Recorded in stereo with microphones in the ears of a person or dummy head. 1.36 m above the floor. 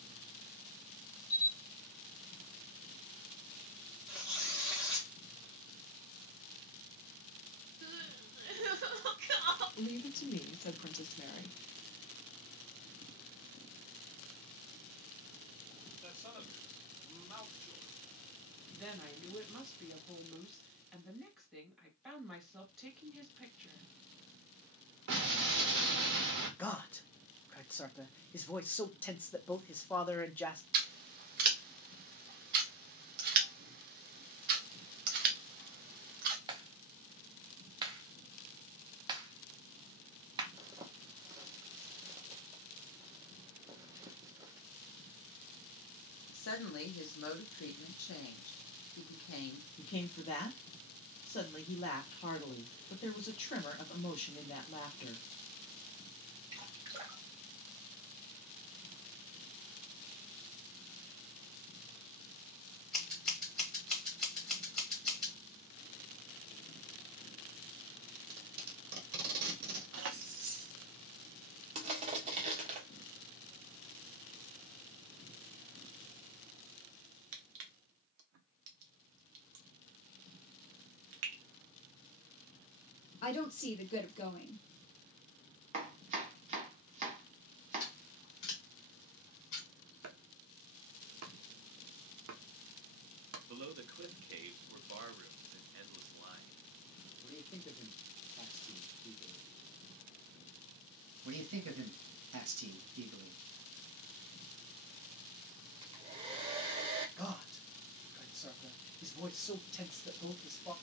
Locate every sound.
1.3 s a camera shutter: centre (ahead or behind), 1.9 m
4.1 s tearing paper: centre (ahead or behind), 1.4 m
7.8 s crying: 60° right (ahead or behind), 0.7 m
9.8 s a woman speaking: 55° left (ahead or behind), 0.6 m
15.9 s a man speaking: centre (ahead or behind), 1.3 m
18.7 s a woman speaking: 5° left (ahead or behind), 1.8 m
25.1 s an explosion: 60° right (ahead or behind), 1.2 m
26.6 s a man speaking: 5° left (ahead or behind), 0.5 m
30.7 s scissors: 45° right (ahead or behind), 0.7 m
36.5 s a clap: 15° right (ahead or behind), 0.6 m
40.6 s a zipper: 15° right (ahead or behind), 0.6 m
46.3 s a woman speaking: 80° left, 0.9 m
49.8 s a man speaking: 40° left (ahead or behind), 0.8 m
56.5 s dripping: 15° right (ahead or behind), 1.3 m
62.9 s scissors: 5° left (ahead or behind), 1.6 m
68.2 s tape being pulled: 50° right (ahead or behind), 1.1 m
69.9 s keys jangling: 60° right (ahead or behind), 0.5 m
71.8 s crushing: 30° right (ahead or behind), 1.0 m
77.3 s crushing: 70° right (ahead or behind), 0.7 m
83.2 s a woman speaking: 45° left (ahead or behind), 0.8 m
85.7 s chopping: 30° right (ahead or behind), 1.0 m
87.8 s scissors: 60° left (ahead or behind), 1.3 m
90.0 s chopping: 85° right, 0.7 m
93.5 s a man speaking: 65° right (ahead or behind), 0.7 m
97.2 s a man speaking: 30° left (ahead or behind), 0.8 m
101.2 s a man speaking: 85° right, 1.4 m
105.8 s a hair dryer: 30° right (ahead or behind), 0.7 m
107.2 s a man speaking: 5° left (ahead or behind), 1.7 m